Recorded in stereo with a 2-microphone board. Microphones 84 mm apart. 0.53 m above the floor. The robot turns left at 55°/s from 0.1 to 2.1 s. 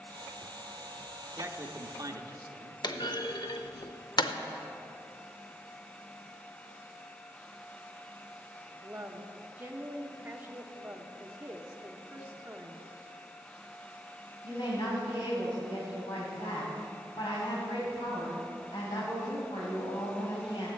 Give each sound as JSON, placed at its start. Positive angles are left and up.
{"t": 1.4, "sound": "a man speaking", "azimuth_deg": -40, "distance_m": 0.8}
{"t": 2.8, "sound": "a clunk", "side_deg": 60, "distance_m": 0.6}
{"t": 8.8, "sound": "a woman speaking", "side_deg": -25, "distance_m": 1.0}
{"t": 14.4, "sound": "a woman speaking", "side_deg": 65, "distance_m": 3.5}